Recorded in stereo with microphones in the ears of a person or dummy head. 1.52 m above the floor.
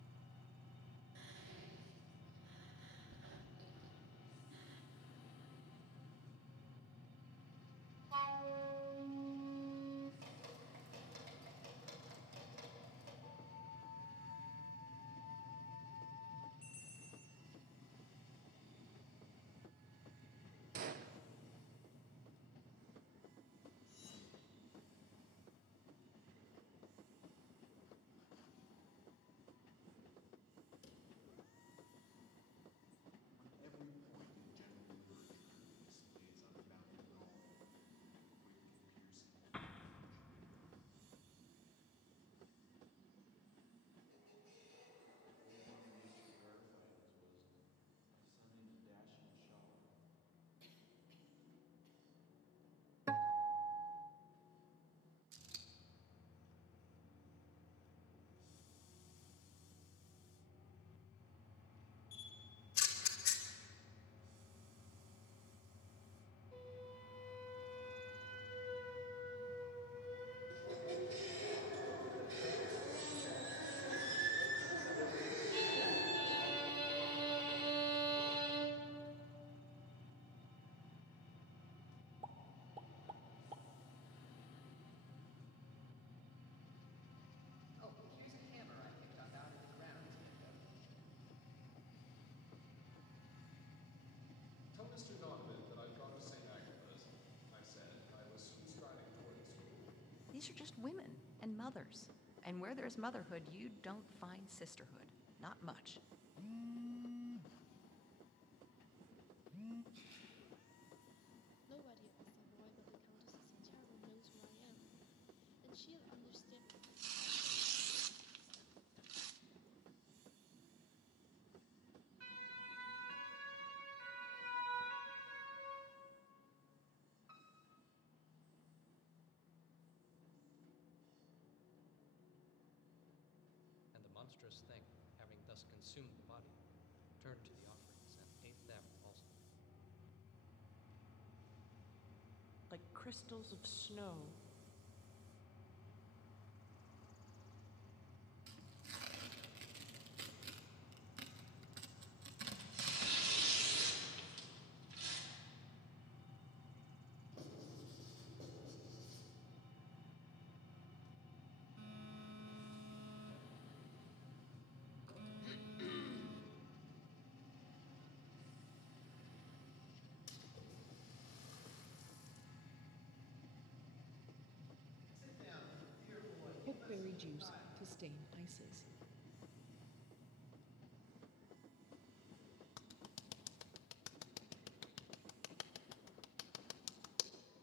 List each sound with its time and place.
1.1 s whispering: 70° right (ahead or behind), 1.1 m
8.1 s a flute: 30° right (ahead or behind), 0.7 m
10.2 s dripping: 60° right (ahead or behind), 4 m
13.2 s a flute: 30° left (ahead or behind), 1.4 m
16.6 s a bell: 5° left (ahead or behind), 3 m
20.8 s a gunshot: 45° right (ahead or behind), 0.6 m
23.9 s a thud: 25° left (ahead or behind), 5 m
30.8 s a drawer: 50° left (ahead or behind), 3 m
33.4 s a man speaking: 25° left (ahead or behind), 4 m
39.5 s an explosion: centre (ahead or behind), 1.0 m
43.9 s a squeak: 60° right (ahead or behind), 8 m
45.4 s a man speaking: 30° right (ahead or behind), 5.5 m
50.6 s a cough: 65° right (ahead or behind), 6 m
53.1 s a guitar: 15° right (ahead or behind), 0.5 m
55.3 s scissors: 60° right (ahead or behind), 1.7 m
62.1 s a camera shutter: 45° left (ahead or behind), 3 m
66.5 s a flute: centre (ahead or behind), 3.5 m
70.5 s a squeak: 80° right, 6 m
75.5 s a violin: 25° right (ahead or behind), 2.5 m
82.2 s a pop: 35° right (ahead or behind), 1.9 m
87.8 s a man speaking: 80° right, 6 m
94.7 s a man speaking: 15° left (ahead or behind), 6.5 m
100.3 s a woman speaking: centre (ahead or behind), 0.5 m
106.3 s a phone buzzing: 10° right (ahead or behind), 1.0 m
109.9 s a camera shutter: 70° right (ahead or behind), 7.5 m
111.7 s a woman speaking: 25° left (ahead or behind), 0.9 m
116.7 s tearing paper: 85° right, 0.6 m
122.2 s a siren: 85° right, 3 m; by 125.9 s 30° right (ahead or behind), 3.5 m
127.3 s a piano: 20° right (ahead or behind), 2 m
133.9 s a man speaking: 70° left (ahead or behind), 1.3 m
142.7 s a woman speaking: 10° left (ahead or behind), 0.8 m
148.5 s tearing paper: 60° right (ahead or behind), 1.5 m
152.4 s tearing paper: 90° right, 4 m
157.3 s writing: 35° right (ahead or behind), 8.5 m
161.8 s a phone buzzing: 60° right (ahead or behind), 3 m
165.4 s throat clearing: 50° left (ahead or behind), 1.2 m
170.3 s a splash: 40° left (ahead or behind), 5.5 m
175.2 s a man speaking: centre (ahead or behind), 8.5 m
176.6 s a woman speaking: 40° right (ahead or behind), 0.6 m
182.8 s a clap: 75° left (ahead or behind), 0.9 m